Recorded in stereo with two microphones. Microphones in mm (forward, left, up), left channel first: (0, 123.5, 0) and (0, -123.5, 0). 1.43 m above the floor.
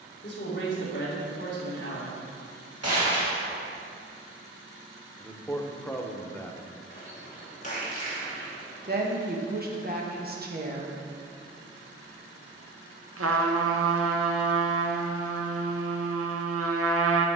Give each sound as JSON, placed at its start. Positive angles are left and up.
{"t": 0.2, "sound": "a man speaking", "side_deg": 45, "distance_m": 1.7}
{"t": 2.8, "sound": "a gunshot", "side_deg": -80, "distance_m": 2.0}
{"t": 5.2, "sound": "a man speaking", "side_deg": 5, "distance_m": 0.7}
{"t": 6.9, "sound": "a bird", "side_deg": 30, "distance_m": 2.5}
{"t": 8.9, "sound": "a woman speaking", "side_deg": -40, "distance_m": 1.2}
{"t": 13.2, "sound": "a trumpet", "side_deg": -65, "distance_m": 0.8}